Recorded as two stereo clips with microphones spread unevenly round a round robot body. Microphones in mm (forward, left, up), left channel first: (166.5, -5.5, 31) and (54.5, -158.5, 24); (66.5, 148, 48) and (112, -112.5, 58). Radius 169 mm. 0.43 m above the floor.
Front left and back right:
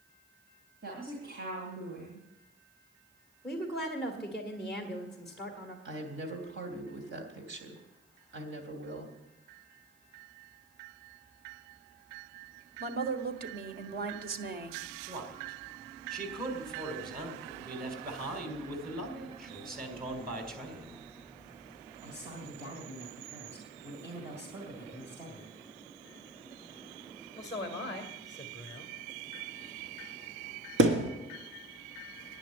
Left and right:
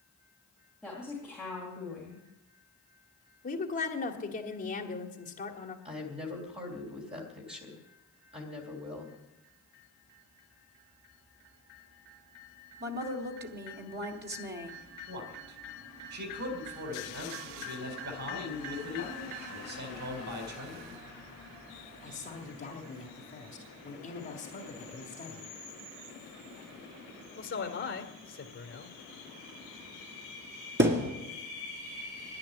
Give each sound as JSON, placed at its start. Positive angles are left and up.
{"t": 0.8, "sound": "a woman speaking", "azimuth_deg": -170, "distance_m": 2.5}
{"t": 3.4, "sound": "a woman speaking", "azimuth_deg": 145, "distance_m": 2.0}
{"t": 5.8, "sound": "a woman speaking", "azimuth_deg": -150, "distance_m": 3.0}
{"t": 12.8, "sound": "a woman speaking", "azimuth_deg": -125, "distance_m": 1.6}
{"t": 15.1, "sound": "a man speaking", "azimuth_deg": -95, "distance_m": 4.0}
{"t": 22.0, "sound": "a woman speaking", "azimuth_deg": 155, "distance_m": 2.0}
{"t": 27.4, "sound": "a man speaking", "azimuth_deg": 125, "distance_m": 1.9}
{"t": 30.8, "sound": "a thud", "azimuth_deg": -135, "distance_m": 2.0}